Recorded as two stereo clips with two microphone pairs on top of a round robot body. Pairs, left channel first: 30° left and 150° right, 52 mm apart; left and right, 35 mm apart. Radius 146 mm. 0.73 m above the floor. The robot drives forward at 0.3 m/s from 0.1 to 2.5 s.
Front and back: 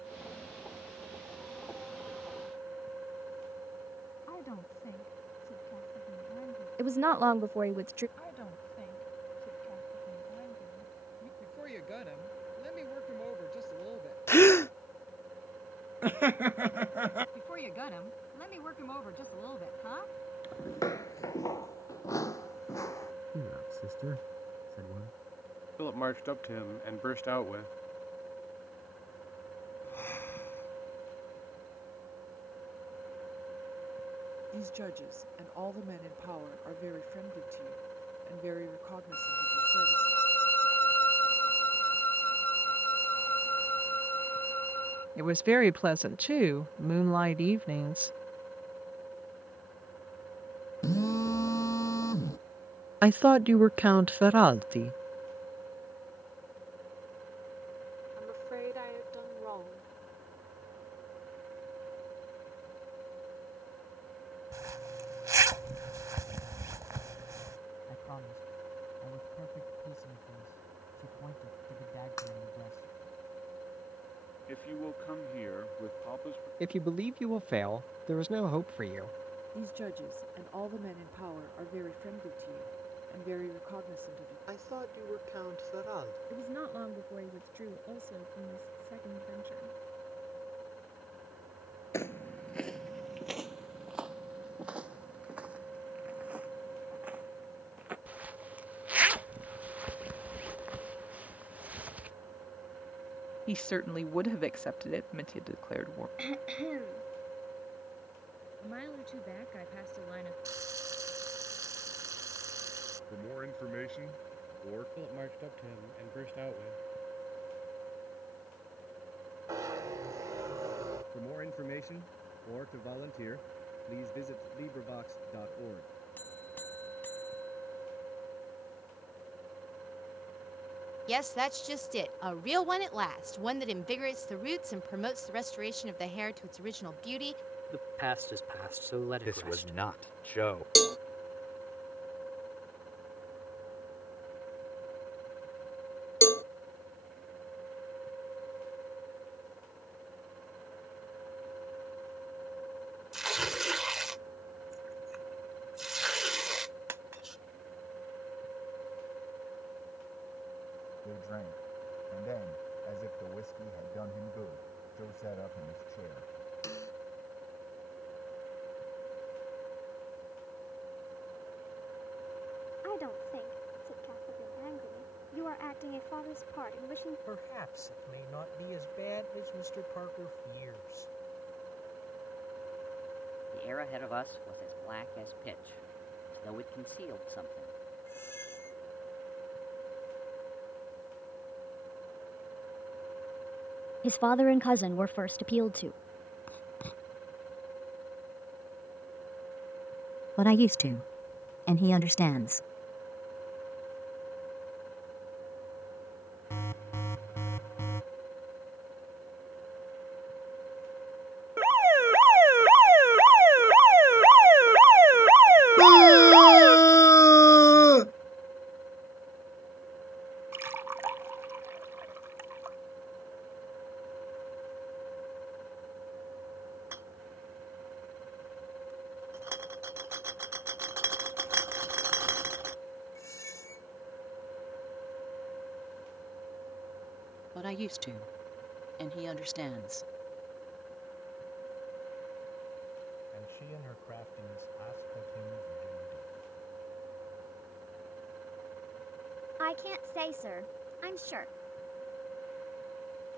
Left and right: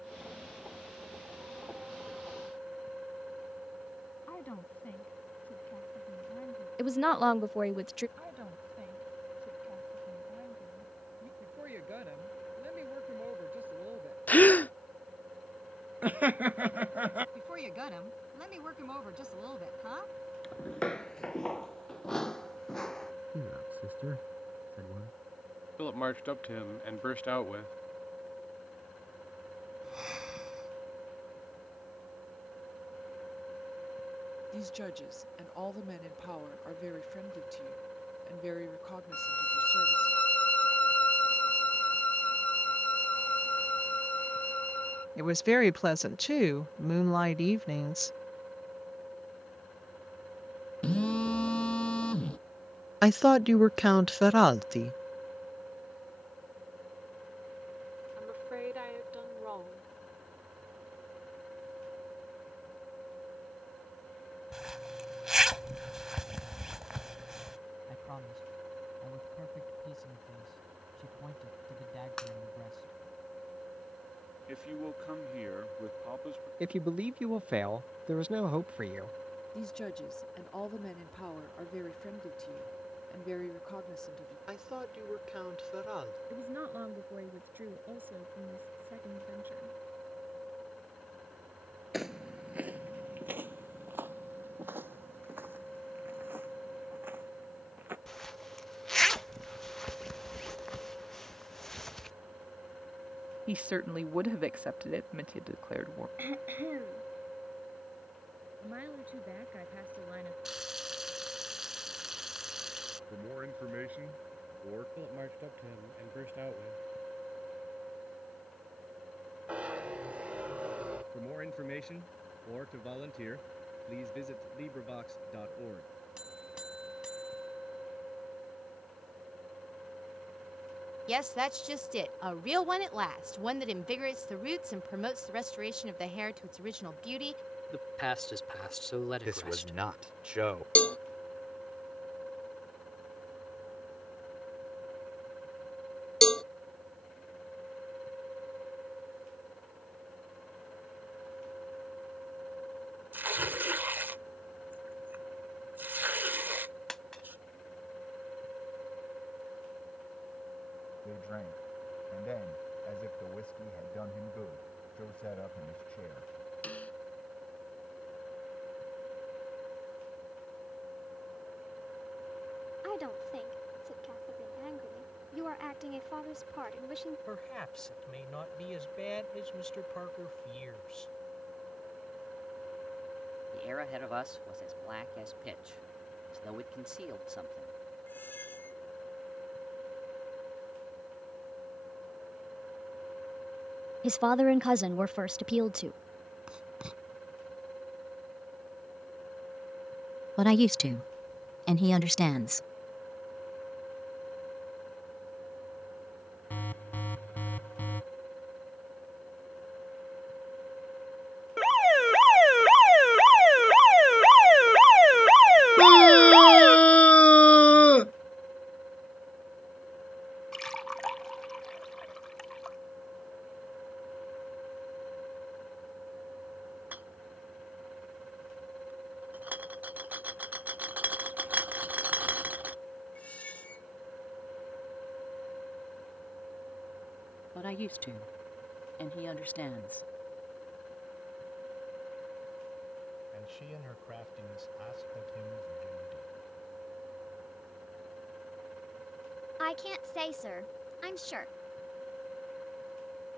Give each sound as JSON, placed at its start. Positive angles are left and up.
{"t": 4.3, "sound": "a woman speaking", "azimuth_deg": 50}
{"t": 6.8, "sound": "a woman speaking", "azimuth_deg": -175}
{"t": 8.2, "sound": "a woman speaking", "azimuth_deg": -35}
{"t": 11.4, "sound": "a woman speaking", "azimuth_deg": -60}
{"t": 14.3, "sound": "a gasp", "azimuth_deg": 60}
{"t": 16.0, "sound": "laughter", "azimuth_deg": -115}
{"t": 17.4, "sound": "a woman speaking", "azimuth_deg": -30}
{"t": 20.4, "sound": "footsteps", "azimuth_deg": -175}
{"t": 23.3, "sound": "a man speaking", "azimuth_deg": -125}
{"t": 25.8, "sound": "a man speaking", "azimuth_deg": 55}
{"t": 29.8, "sound": "breathing", "azimuth_deg": -15}
{"t": 34.5, "sound": "a woman speaking", "azimuth_deg": 180}
{"t": 39.1, "sound": "a violin", "azimuth_deg": 65}
{"t": 45.2, "sound": "a woman speaking", "azimuth_deg": 165}
{"t": 50.8, "sound": "a phone buzzing", "azimuth_deg": 30}
{"t": 53.0, "sound": "a woman speaking", "azimuth_deg": 180}
{"t": 58.2, "sound": "a woman speaking", "azimuth_deg": -130}
{"t": 64.5, "sound": "a zipper", "azimuth_deg": -165}
{"t": 67.9, "sound": "a man speaking", "azimuth_deg": 5}
{"t": 72.2, "sound": "breaking glass", "azimuth_deg": 20}
{"t": 74.5, "sound": "a man speaking", "azimuth_deg": -25}
{"t": 76.6, "sound": "a man speaking", "azimuth_deg": -100}
{"t": 79.5, "sound": "a woman speaking", "azimuth_deg": 160}
{"t": 84.5, "sound": "a woman speaking", "azimuth_deg": -160}
{"t": 86.3, "sound": "a woman speaking", "azimuth_deg": -105}
{"t": 91.9, "sound": "footsteps", "azimuth_deg": -10}
{"t": 98.1, "sound": "a zipper", "azimuth_deg": 160}
{"t": 103.5, "sound": "a woman speaking", "azimuth_deg": -40}
{"t": 106.2, "sound": "throat clearing", "azimuth_deg": -80}
{"t": 108.6, "sound": "a woman speaking", "azimuth_deg": -50}
{"t": 110.5, "sound": "frying", "azimuth_deg": -165}
{"t": 113.1, "sound": "a man speaking", "azimuth_deg": -50}
{"t": 115.0, "sound": "a man speaking", "azimuth_deg": -95}
{"t": 119.5, "sound": "a zipper", "azimuth_deg": -140}
{"t": 121.1, "sound": "a man speaking", "azimuth_deg": 15}
{"t": 126.2, "sound": "a buzzer", "azimuth_deg": -25}
{"t": 131.1, "sound": "a woman speaking", "azimuth_deg": -45}
{"t": 137.7, "sound": "a man speaking", "azimuth_deg": 165}
{"t": 139.2, "sound": "a man speaking", "azimuth_deg": -30}
{"t": 140.8, "sound": "a cowbell", "azimuth_deg": 120}
{"t": 146.2, "sound": "a cowbell", "azimuth_deg": 20}
{"t": 153.1, "sound": "tearing paper", "azimuth_deg": -70}
{"t": 156.9, "sound": "a dropped coin", "azimuth_deg": 170}
{"t": 161.1, "sound": "a man speaking", "azimuth_deg": 35}
{"t": 166.6, "sound": "a snare drum", "azimuth_deg": 45}
{"t": 172.8, "sound": "a woman speaking", "azimuth_deg": -10}
{"t": 177.3, "sound": "a man speaking", "azimuth_deg": 20}
{"t": 183.5, "sound": "a man speaking", "azimuth_deg": -25}
{"t": 188.1, "sound": "a squeak", "azimuth_deg": 70}
{"t": 194.0, "sound": "a woman speaking", "azimuth_deg": -25}
{"t": 196.5, "sound": "writing", "azimuth_deg": -30}
{"t": 200.4, "sound": "a woman speaking", "azimuth_deg": 15}
{"t": 206.5, "sound": "an alarm", "azimuth_deg": 65}
{"t": 211.6, "sound": "an alarm", "azimuth_deg": 180}
{"t": 215.8, "sound": "a scream", "azimuth_deg": 40}
{"t": 220.5, "sound": "a splash", "azimuth_deg": 170}
{"t": 226.9, "sound": "a rattle", "azimuth_deg": -120}
{"t": 233.2, "sound": "a squeak", "azimuth_deg": 45}
{"t": 237.6, "sound": "a woman speaking", "azimuth_deg": 115}
{"t": 243.3, "sound": "a man speaking", "azimuth_deg": -5}
{"t": 249.6, "sound": "a woman speaking", "azimuth_deg": 170}